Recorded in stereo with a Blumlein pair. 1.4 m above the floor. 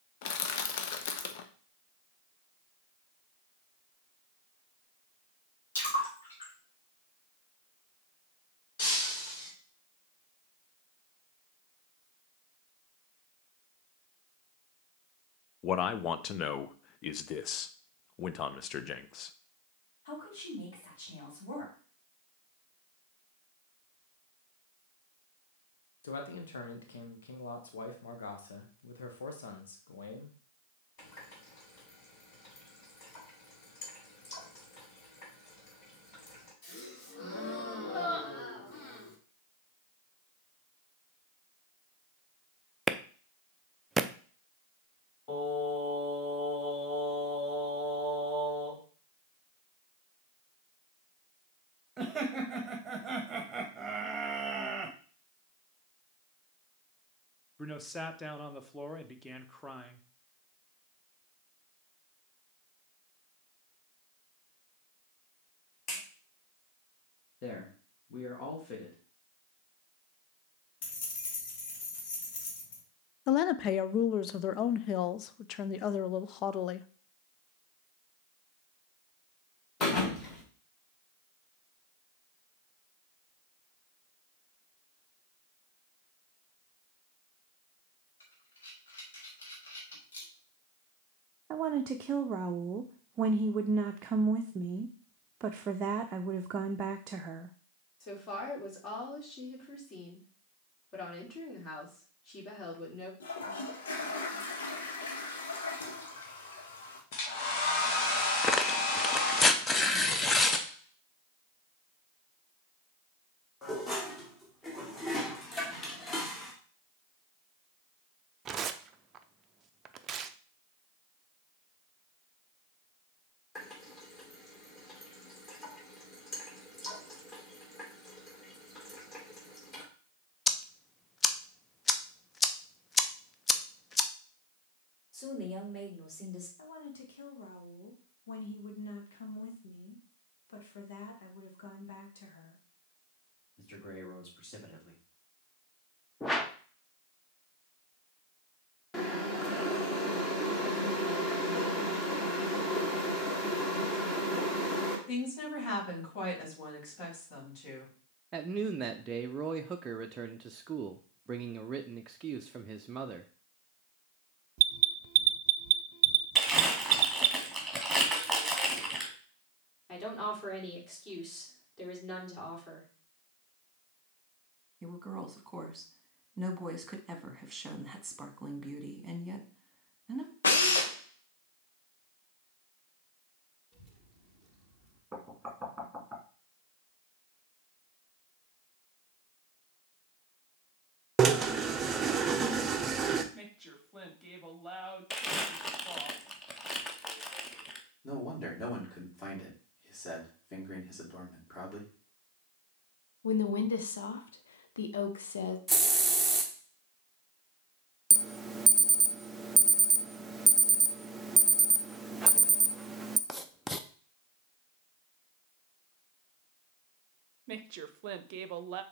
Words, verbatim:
What I want to know is this, went on Mister Jenks. How could she make such nails work? So at the interment came King Lot's wife Margasa with her four sons, Gawain, Bruno sat down on the floor and began crying. There, we are all fitted. The Lenape are rulers of their own hills, returned the other a little haughtily. I wanted to kill Raoul when he would not come with me, but for that I would have gone back to her. So far it was all as she had foreseen, but on entering the house, she beheld what no... Soon the young maiden was seen to say, I wanted to kill Raoul when he would not come with me, but for that I would have gone back to her. Mister Grey rose precipitately. Things never happen quite as one expects them to. At noon that day, Roy Hooker returned to school, bringing a written excuse from his mother. I don't offer any excuse. There is none to offer. They were girls, of course. No boys could ever have shown that sparkling beauty, and yet none of... Major Flint gave a loud fall. No wonder no one could find it, he said, fingering his adornment proudly. When the wind is soft, the oak says... Major Flint gave a loud...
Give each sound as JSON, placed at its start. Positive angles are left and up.
{"t": 0.2, "sound": "crushing", "azimuth_deg": 50, "distance_m": 0.8}
{"t": 5.8, "sound": "a splash", "azimuth_deg": 65, "distance_m": 2.5}
{"t": 8.8, "sound": "breaking glass", "azimuth_deg": 50, "distance_m": 3.5}
{"t": 15.6, "sound": "a man speaking", "azimuth_deg": 35, "distance_m": 0.6}
{"t": 20.1, "sound": "a woman speaking", "azimuth_deg": 55, "distance_m": 3.5}
{"t": 26.0, "sound": "a man speaking", "azimuth_deg": 65, "distance_m": 1.1}
{"t": 31.0, "sound": "a running tap", "azimuth_deg": 40, "distance_m": 5.0}
{"t": 36.6, "sound": "a gasp", "azimuth_deg": 45, "distance_m": 4.0}
{"t": 42.9, "sound": "a clap", "azimuth_deg": -10, "distance_m": 0.6}
{"t": 45.3, "sound": "singing", "azimuth_deg": 35, "distance_m": 4.5}
{"t": 52.0, "sound": "laughter", "azimuth_deg": -15, "distance_m": 1.3}
{"t": 57.6, "sound": "a man speaking", "azimuth_deg": 10, "distance_m": 1.1}
{"t": 65.9, "sound": "a clap", "azimuth_deg": 35, "distance_m": 3.0}
{"t": 67.4, "sound": "a man speaking", "azimuth_deg": 45, "distance_m": 1.8}
{"t": 70.8, "sound": "keys jangling", "azimuth_deg": 50, "distance_m": 1.8}
{"t": 73.3, "sound": "a woman speaking", "azimuth_deg": 40, "distance_m": 0.5}
{"t": 79.8, "sound": "a thud", "azimuth_deg": 30, "distance_m": 4.0}
{"t": 88.2, "sound": "breathing", "azimuth_deg": 65, "distance_m": 2.0}
{"t": 91.5, "sound": "a woman speaking", "azimuth_deg": -25, "distance_m": 0.6}
{"t": 98.0, "sound": "a woman speaking", "azimuth_deg": 35, "distance_m": 3.0}
{"t": 103.2, "sound": "a toilet flushing", "azimuth_deg": 65, "distance_m": 1.3}
{"t": 107.1, "sound": "a hair dryer", "azimuth_deg": 50, "distance_m": 1.7}
{"t": 108.4, "sound": "tearing paper", "azimuth_deg": 15, "distance_m": 0.8}
{"t": 113.6, "sound": "dishes clattering", "azimuth_deg": 15, "distance_m": 1.9}
{"t": 118.5, "sound": "tearing paper", "azimuth_deg": -25, "distance_m": 0.6}
{"t": 123.5, "sound": "a running tap", "azimuth_deg": 20, "distance_m": 3.5}
{"t": 130.5, "sound": "ticking", "azimuth_deg": 15, "distance_m": 0.7}
{"t": 135.1, "sound": "a woman speaking", "azimuth_deg": 20, "distance_m": 3.5}
{"t": 136.6, "sound": "a woman speaking", "azimuth_deg": 65, "distance_m": 1.7}
{"t": 143.6, "sound": "a man speaking", "azimuth_deg": 40, "distance_m": 3.0}
{"t": 146.2, "sound": "a whoosh", "azimuth_deg": 10, "distance_m": 1.0}
{"t": 148.9, "sound": "boiling", "azimuth_deg": 20, "distance_m": 2.0}
{"t": 155.1, "sound": "a woman speaking", "azimuth_deg": 45, "distance_m": 4.0}
{"t": 158.3, "sound": "a man speaking", "azimuth_deg": -20, "distance_m": 0.6}
{"t": 164.6, "sound": "an alarm", "azimuth_deg": -50, "distance_m": 0.5}
{"t": 166.3, "sound": "crumpling", "azimuth_deg": 0, "distance_m": 2.5}
{"t": 169.9, "sound": "a woman speaking", "azimuth_deg": 25, "distance_m": 4.0}
{"t": 174.8, "sound": "a woman speaking", "azimuth_deg": -10, "distance_m": 1.9}
{"t": 180.4, "sound": "a drill", "azimuth_deg": 70, "distance_m": 1.1}
{"t": 183.7, "sound": "a child speaking", "azimuth_deg": 15, "distance_m": 2.0}
{"t": 185.1, "sound": "knocking", "azimuth_deg": -10, "distance_m": 2.0}
{"t": 191.2, "sound": "a drill", "azimuth_deg": -20, "distance_m": 0.8}
{"t": 193.3, "sound": "a woman speaking", "azimuth_deg": 5, "distance_m": 2.5}
{"t": 195.1, "sound": "crumpling", "azimuth_deg": 10, "distance_m": 1.1}
{"t": 198.0, "sound": "a man speaking", "azimuth_deg": 30, "distance_m": 4.0}
{"t": 203.2, "sound": "a woman speaking", "azimuth_deg": 65, "distance_m": 0.7}
{"t": 205.7, "sound": "a hiss", "azimuth_deg": -5, "distance_m": 1.0}
{"t": 208.1, "sound": "an alarm", "azimuth_deg": -10, "distance_m": 0.6}
{"t": 213.3, "sound": "writing", "azimuth_deg": 5, "distance_m": 0.7}
{"t": 217.5, "sound": "a woman speaking", "azimuth_deg": -50, "distance_m": 0.7}